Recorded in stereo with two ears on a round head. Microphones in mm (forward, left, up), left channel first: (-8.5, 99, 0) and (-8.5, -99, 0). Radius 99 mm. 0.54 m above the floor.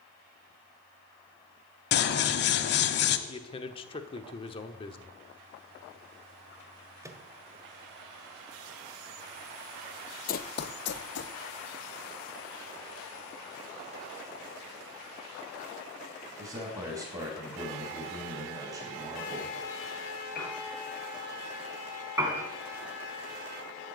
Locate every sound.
1.9 s scissors: 50° left (ahead or behind), 1.1 m
3.3 s a man speaking: 25° left (ahead or behind), 1.2 m
7.0 s a microwave: 15° right (ahead or behind), 1.3 m
10.3 s running footsteps: 40° left (ahead or behind), 0.7 m; by 11.4 s 55° left (ahead or behind), 1.7 m
16.4 s a man speaking: 15° right (ahead or behind), 4 m
20.4 s a piano: 45° left (ahead or behind), 4 m
22.2 s a piano: 15° right (ahead or behind), 2.5 m